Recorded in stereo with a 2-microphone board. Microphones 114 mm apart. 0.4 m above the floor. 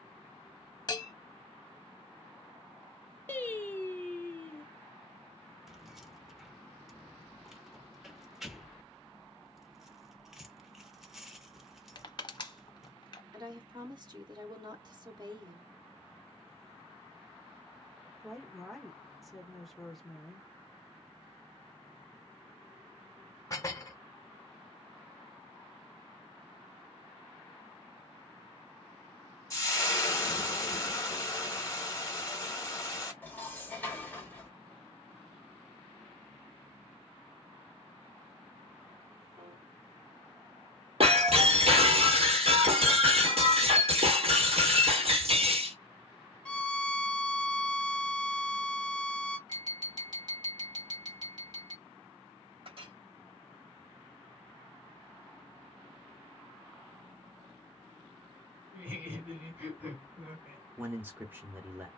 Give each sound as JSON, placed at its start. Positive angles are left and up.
{"t": 0.9, "sound": "a bell", "side_deg": 40, "distance_m": 0.5}
{"t": 3.3, "sound": "singing", "side_deg": 15, "distance_m": 0.6}
{"t": 5.7, "sound": "keys jangling", "side_deg": -5, "distance_m": 0.5}
{"t": 11.9, "sound": "crushing", "side_deg": 40, "distance_m": 0.6}
{"t": 13.3, "sound": "a woman speaking", "side_deg": -40, "distance_m": 0.9}
{"t": 18.2, "sound": "a woman speaking", "side_deg": 0, "distance_m": 0.8}
{"t": 23.5, "sound": "dishes clattering", "side_deg": 30, "distance_m": 0.6}
{"t": 29.5, "sound": "frying", "side_deg": 25, "distance_m": 1.0}
{"t": 33.2, "sound": "dishes clattering", "side_deg": 15, "distance_m": 1.1}
{"t": 39.4, "sound": "a piano", "side_deg": -20, "distance_m": 1.5}
{"t": 41.0, "sound": "breaking glass", "side_deg": -60, "distance_m": 1.3}
{"t": 46.5, "sound": "a violin", "side_deg": 10, "distance_m": 0.7}
{"t": 49.5, "sound": "tapping", "side_deg": -40, "distance_m": 1.6}
{"t": 52.6, "sound": "a clink", "side_deg": -50, "distance_m": 1.3}
{"t": 58.7, "sound": "laughter", "side_deg": -20, "distance_m": 2.0}
{"t": 60.8, "sound": "a man speaking", "side_deg": -15, "distance_m": 0.8}